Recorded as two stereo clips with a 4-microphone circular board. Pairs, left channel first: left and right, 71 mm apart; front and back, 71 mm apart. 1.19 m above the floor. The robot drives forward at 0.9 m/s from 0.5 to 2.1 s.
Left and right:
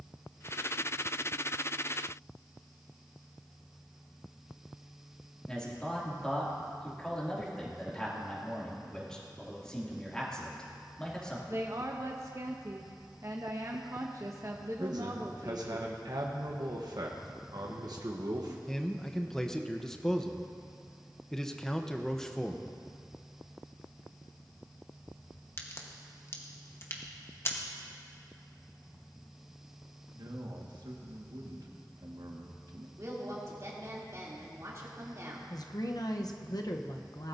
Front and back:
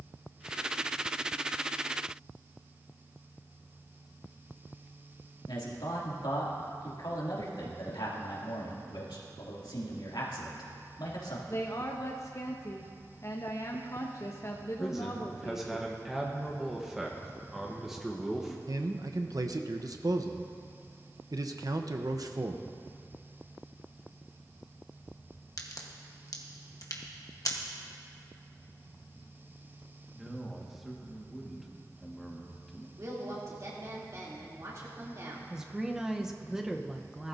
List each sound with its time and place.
5.5 s a man speaking: 10° left, 2.5 m
11.5 s a woman speaking: 45° right, 0.8 m
14.8 s a man speaking: 95° right, 1.1 m
18.7 s a man speaking: 170° left, 0.8 m
25.6 s a crack: 35° left, 1.3 m
30.1 s a man speaking: 95° right, 1.8 m
33.0 s a woman speaking: 135° right, 3 m
35.5 s a woman speaking: 100° left, 0.9 m